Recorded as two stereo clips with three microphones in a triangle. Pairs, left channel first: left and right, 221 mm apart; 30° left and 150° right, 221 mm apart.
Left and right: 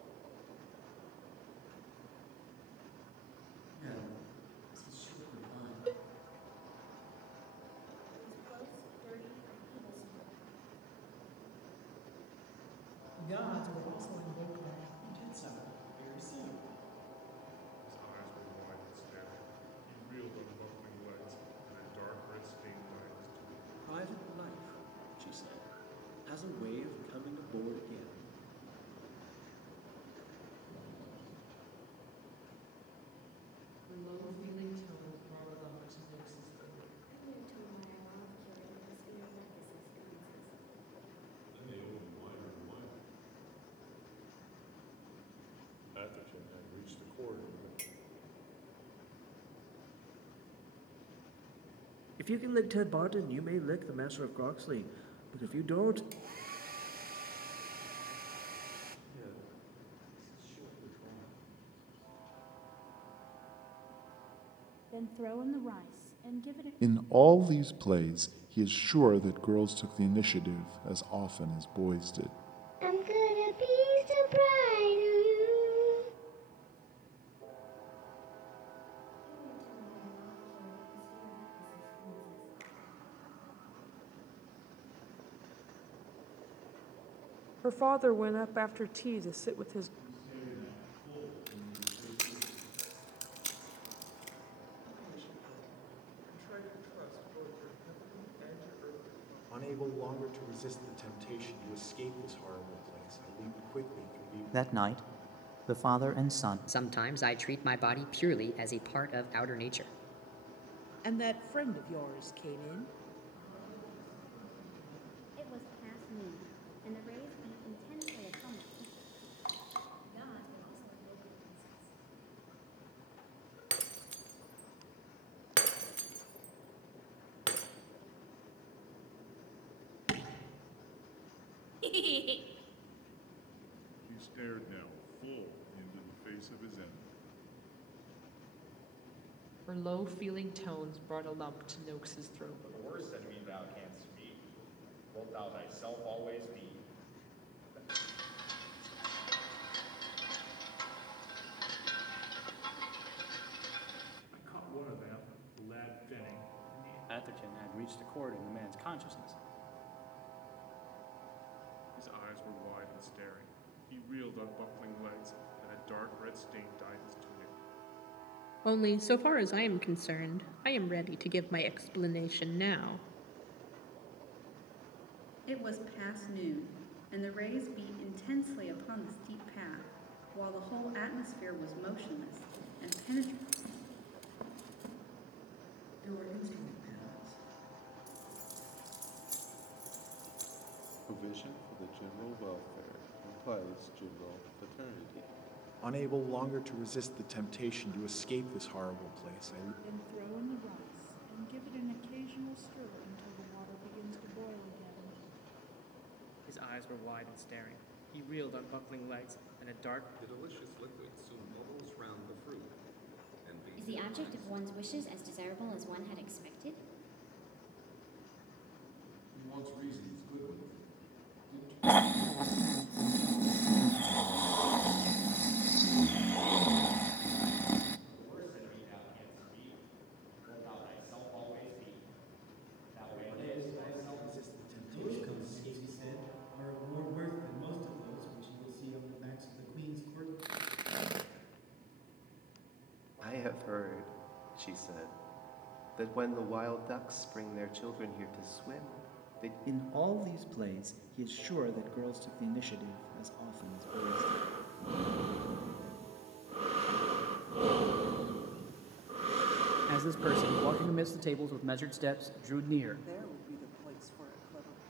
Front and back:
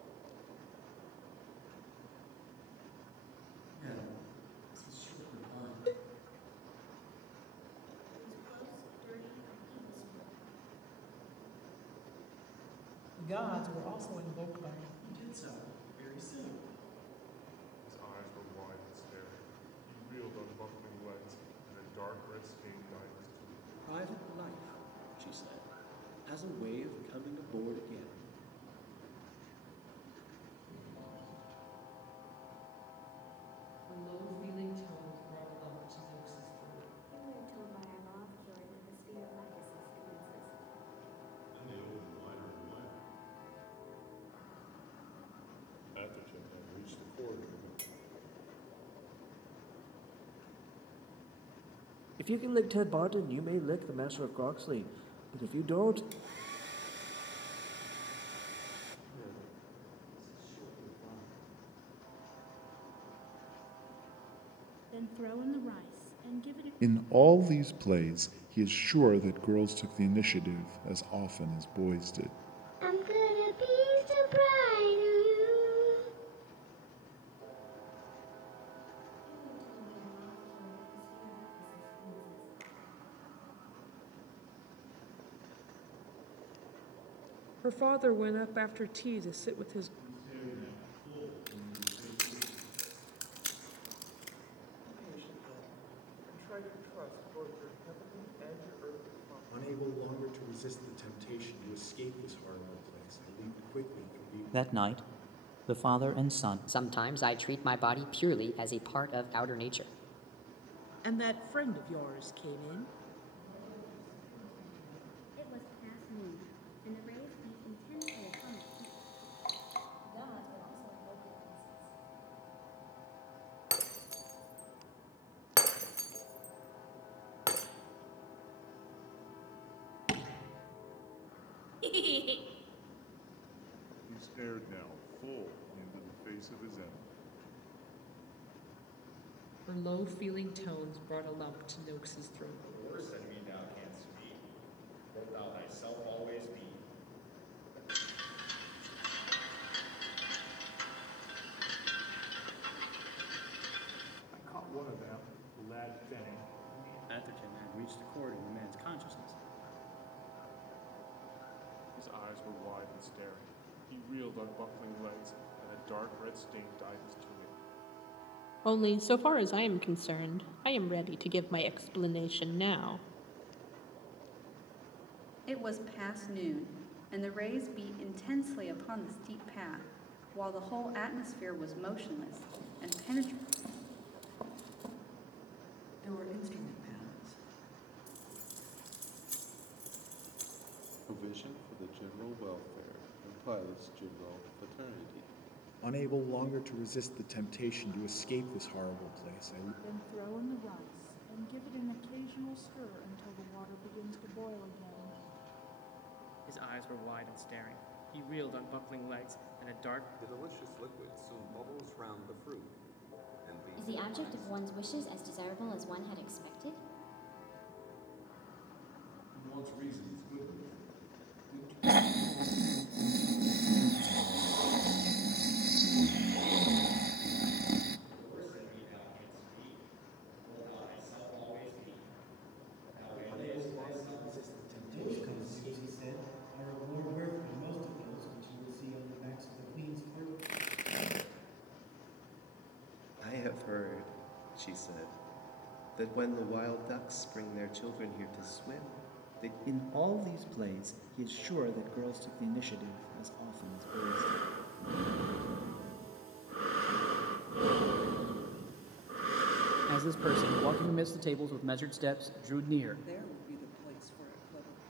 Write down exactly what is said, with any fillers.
Gods were also invoked by him. He did so very soon. His eyes were wide and staring. He reeled on buckling legs, and a dark red stain dyed his tunic. Private life, she said, has a way of coming aboard again. The low feeling tones brought about to Xerxes' throat. I've been told by our mob curator that the spirit of Bacchus commences. Then they opened wider and wider. Atherton had reached the corridor. If you can lick Ted Barton, you may lick the Master of Croxley. But if you don't... Yeah, this is short reply. Then throw in the rice and give it a... In all these plays, he is sure that girls took the initiative as often as boys did. I'm gonna be so bright. Her father went up after tea to sit with his... Unable longer to resist the temptation to escape this horrible place, I leaped quickly through the... That night, the father and son... Sometimes I treat my body purely as a part of outer nature. And that friend of yours came in? It was past noon, and the rays beat intensely upon it. God would also invoke the princess. He stared now full into the face of his enemy. Her low feeling tones brought a lump to Nox's throat. The worst enemy thou canst be, wilt thou thyself always be. I caught one of them, the lad Fenning. Atherton had reached a chord in the man's consciousness. His eyes were wide and staring. He reeled on buckling legs, and a dark red stain dyed his tunic. Only, so far as I am concerned, I am ready to give my explanation now. It was past noon, and the rays beat intensely upon the steep path, while the whole atmosphere was motionless and penetrating. There were instrument panels. Provision for the general welfare and pilots' general fraternity. Unable longer to resist the temptation to escape this horrible place, I... Then throw in the rice and give it an occasional stir until the water begins to boil again. His eyes were wide and staring. He reeled on buckling legs, and a dark... The delicious liquid soon bubbles round the fruit. And the... Is the object of one's wishes as desirable as one had expected? He wants reasons good with it. She said, that when the wild ducks bring their children here to swim, that in all these plays, he is sure that girls took the initiative as often as boys did. As this person, walking amidst the tables with measured steps, drew near. There would be the place for a clever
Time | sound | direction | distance
3.7 | a woman speaking | 115° right | 7.5 m
5.9 | a cowbell | 10° right | 0.7 m
8.2 | a woman speaking | 170° right | 6 m
13.2 | a woman speaking | 120° left | 4.5 m
15.0 | a woman speaking | 25° left | 7 m
17.8 | a man speaking | 105° left | 3.5 m
23.7 | a man speaking | 115° right | 2.5 m
30.7 | an explosion | 165° left | 9.5 m
33.9 | a woman speaking | 30° right | 8.5 m
37.1 | a woman speaking | 130° left | 3.5 m
41.5 | a man speaking | 155° right | 9.5 m
46.0 | a man speaking | 30° right | 3 m
47.8 | a clink | 145° left | 1.2 m
52.2 | a man speaking | 85° right | 1.0 m
56.1 | a hair dryer | 130° right | 1.1 m
59.1 | a woman speaking | 40° right | 3 m
64.9 | a woman speaking | 165° right | 1.2 m
66.8 | a man speaking | 150° right | 0.5 m
72.8 | singing | 145° right | 0.5 m
79.2 | a woman speaking | 30° left | 6 m
82.6 | a finger snap | 150° left | 4.5 m
87.6 | a woman speaking | 170° right | 0.6 m
90.0 | a man speaking | 160° right | 8.5 m
91.5 | a crack | 35° left | 1.9 m
94.8 | a woman speaking | 70° right | 3.5 m
99.5 | a man speaking | 5° left | 3 m
104.5 | a man speaking | 140° right | 0.6 m
106.7 | a man speaking | 85° left | 0.7 m
111.0 | a woman speaking | 50° left | 0.9 m
113.4 | a woman speaking | 110° right | 7.5 m
115.4 | a woman speaking | straight ahead | 1.2 m
118.0 | dripping | 75° left | 1.5 m
120.0 | a woman speaking | 80° right | 4.5 m
123.7 | breaking glass | 75° right | 1.2 m
130.1 | tapping | 80° left | 1.5 m
131.8 | a giggle | 115° right | 1.0 m
134.1 | a man speaking | 105° left | 1.3 m
139.7 | a woman speaking | 5° right | 1.7 m
142.6 | a man speaking | 5° right | 6 m
147.9 | a chime | 20° left | 0.9 m
154.3 | a man speaking | 105° left | 2.5 m
157.1 | a man speaking | 175° right | 1.5 m
162.0 | a man speaking | 80° right | 1.5 m
168.7 | a woman speaking | 80° left | 0.6 m
175.5 | a woman speaking | 120° left | 2.5 m
182.3 | scissors | 85° right | 1.6 m
186.0 | a woman speaking | 60° right | 6.5 m
188.1 | keys jangling | 165° right | 3.5 m
191.1 | a man speaking | 150° left | 1.5 m
195.8 | a man speaking | 5° left | 0.9 m
199.8 | a woman speaking | 40° right | 1.7 m
206.5 | a man speaking | 55° left | 1.1 m
210.2 | a man speaking | 75° right | 2.5 m
213.8 | a woman speaking | 40° right | 2 m
219.3 | a man speaking | 25° right | 9 m
221.8 | snoring | 170° left | 0.7 m
228.1 | a man speaking | 175° left | 10 m
233.3 | a man speaking | 115° left | 3.5 m
234.9 | a man speaking | 105° right | 7 m
240.4 | tearing paper | 25° right | 0.9 m
243.2 | a man speaking | 5° right | 1.8 m
249.7 | a man speaking | 120° right | 1.2 m
253.6 | breathing | 150° right | 1.9 m
259.9 | a man speaking | 125° right | 0.7 m
263.1 | a woman speaking | 15° right | 2 m